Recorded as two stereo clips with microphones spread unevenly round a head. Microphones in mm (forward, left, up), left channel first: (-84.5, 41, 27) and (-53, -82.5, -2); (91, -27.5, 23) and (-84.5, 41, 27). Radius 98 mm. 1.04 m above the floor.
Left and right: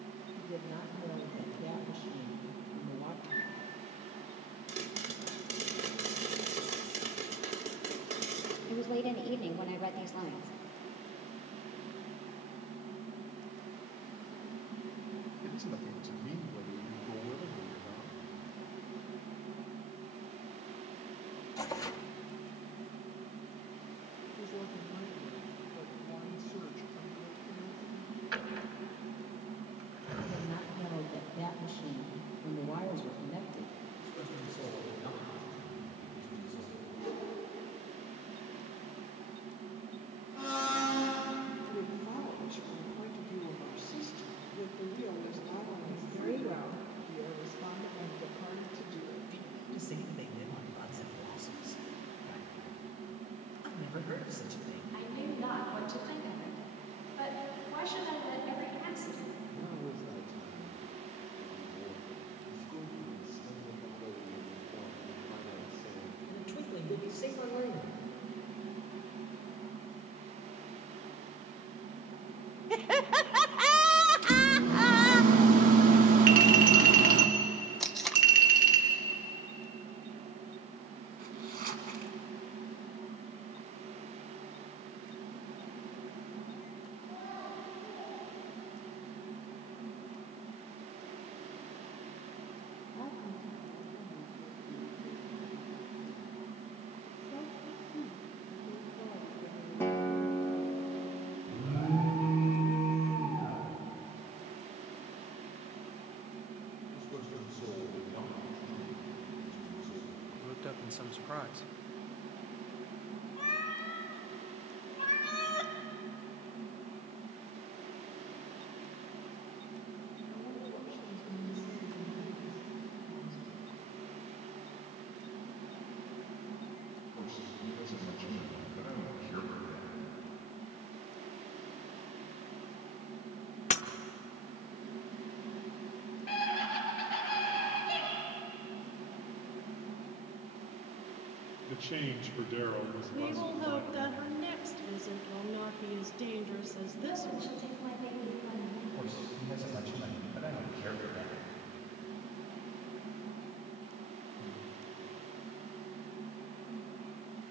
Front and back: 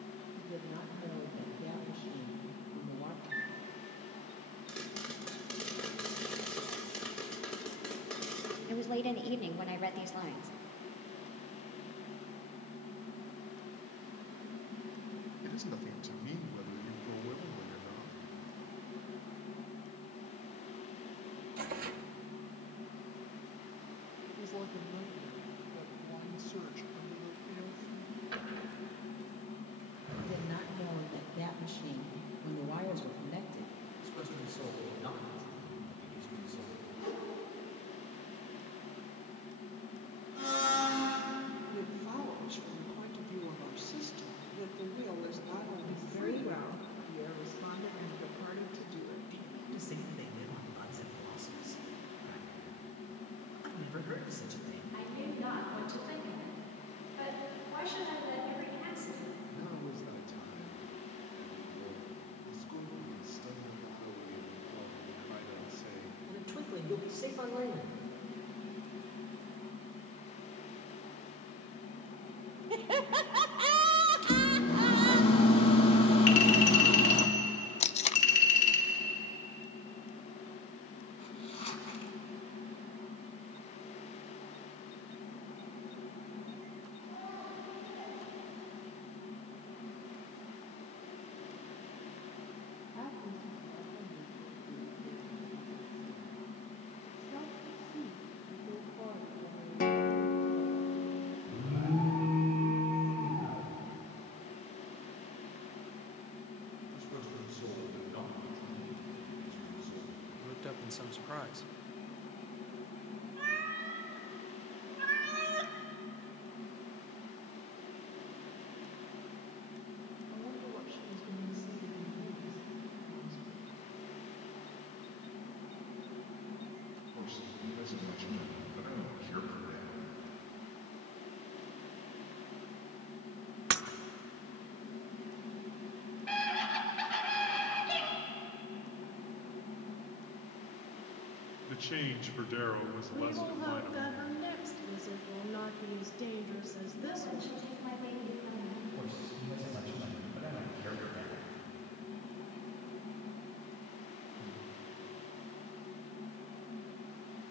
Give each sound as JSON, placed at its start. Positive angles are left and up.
{"t": 0.4, "sound": "a woman speaking", "azimuth_deg": -70, "distance_m": 1.6}
{"t": 3.2, "sound": "a microwave", "azimuth_deg": -115, "distance_m": 1.6}
{"t": 4.7, "sound": "a pop", "azimuth_deg": -105, "distance_m": 1.7}
{"t": 8.7, "sound": "a woman speaking", "azimuth_deg": 35, "distance_m": 1.5}
{"t": 15.4, "sound": "a man speaking", "azimuth_deg": 5, "distance_m": 1.4}
{"t": 21.6, "sound": "tearing paper", "azimuth_deg": 140, "distance_m": 0.6}
{"t": 24.3, "sound": "a woman speaking", "azimuth_deg": 25, "distance_m": 1.2}
{"t": 28.3, "sound": "a drawer", "azimuth_deg": -135, "distance_m": 2.5}
{"t": 30.2, "sound": "a woman speaking", "azimuth_deg": 25, "distance_m": 1.4}
{"t": 34.0, "sound": "a man speaking", "azimuth_deg": 20, "distance_m": 7.0}
{"t": 37.0, "sound": "a whoosh", "azimuth_deg": -35, "distance_m": 7.0}
{"t": 40.4, "sound": "a blender", "azimuth_deg": 10, "distance_m": 10.0}
{"t": 41.7, "sound": "a woman speaking", "azimuth_deg": 40, "distance_m": 2.5}
{"t": 45.8, "sound": "a woman speaking", "azimuth_deg": -35, "distance_m": 1.3}
{"t": 49.3, "sound": "a man speaking", "azimuth_deg": -50, "distance_m": 3.0}
{"t": 54.9, "sound": "a woman speaking", "azimuth_deg": -65, "distance_m": 9.5}
{"t": 59.5, "sound": "a man speaking", "azimuth_deg": 5, "distance_m": 1.9}
{"t": 66.3, "sound": "a man speaking", "azimuth_deg": 50, "distance_m": 3.0}
{"t": 72.7, "sound": "laughter", "azimuth_deg": -145, "distance_m": 0.8}
{"t": 74.2, "sound": "a microwave", "azimuth_deg": -85, "distance_m": 1.3}
{"t": 76.3, "sound": "a clink", "azimuth_deg": -75, "distance_m": 3.0}
{"t": 77.8, "sound": "tape being pulled", "azimuth_deg": 0, "distance_m": 0.5}
{"t": 81.2, "sound": "a zipper", "azimuth_deg": -80, "distance_m": 1.9}
{"t": 87.0, "sound": "a child speaking", "azimuth_deg": -90, "distance_m": 8.5}
{"t": 93.0, "sound": "a woman speaking", "azimuth_deg": 30, "distance_m": 1.8}
{"t": 99.8, "sound": "a guitar", "azimuth_deg": 20, "distance_m": 0.7}
{"t": 101.5, "sound": "an alarm", "azimuth_deg": -70, "distance_m": 8.0}
{"t": 106.9, "sound": "a man speaking", "azimuth_deg": -10, "distance_m": 4.0}
{"t": 110.4, "sound": "a man speaking", "azimuth_deg": -105, "distance_m": 0.7}
{"t": 113.4, "sound": "a cat meowing", "azimuth_deg": 115, "distance_m": 1.2}
{"t": 120.3, "sound": "a woman speaking", "azimuth_deg": 30, "distance_m": 7.0}
{"t": 127.1, "sound": "a man speaking", "azimuth_deg": 0, "distance_m": 9.5}
{"t": 133.7, "sound": "breaking glass", "azimuth_deg": 120, "distance_m": 0.7}
{"t": 136.3, "sound": "a scream", "azimuth_deg": 60, "distance_m": 5.0}
{"t": 141.7, "sound": "a man speaking", "azimuth_deg": -20, "distance_m": 1.8}
{"t": 143.1, "sound": "a woman speaking", "azimuth_deg": -95, "distance_m": 1.9}
{"t": 147.0, "sound": "a woman speaking", "azimuth_deg": -60, "distance_m": 9.0}
{"t": 149.0, "sound": "a man speaking", "azimuth_deg": -120, "distance_m": 6.0}
{"t": 154.4, "sound": "breathing", "azimuth_deg": -90, "distance_m": 2.5}